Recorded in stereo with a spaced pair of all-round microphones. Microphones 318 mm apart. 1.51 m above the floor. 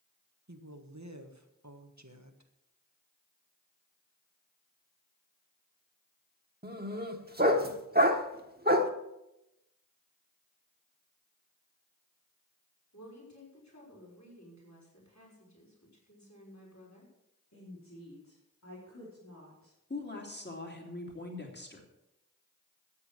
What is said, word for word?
He will live, O Jed. Will you take the trouble of reading to us the passages which concern my brother? Indeed, I could not. Who last saw Henry Poindexter?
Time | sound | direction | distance
0.5 | a woman speaking | 55° right (ahead or behind) | 1.6 m
6.6 | a dog barking | 30° right (ahead or behind) | 1.2 m
12.9 | a woman speaking | 55° left (ahead or behind) | 6 m
17.5 | a woman speaking | 50° left (ahead or behind) | 4 m
19.9 | a woman speaking | 30° left (ahead or behind) | 2.5 m